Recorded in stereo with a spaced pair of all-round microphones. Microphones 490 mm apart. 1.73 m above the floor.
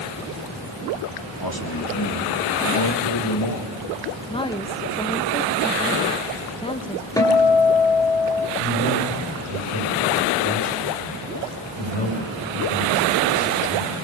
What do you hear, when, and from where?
1.4 s a man speaking: 45° left (ahead or behind), 4 m
4.3 s a woman speaking: 10° left (ahead or behind), 1.5 m
7.2 s a guitar: 5° left (ahead or behind), 3.5 m
8.6 s a man speaking: 80° right, 6.5 m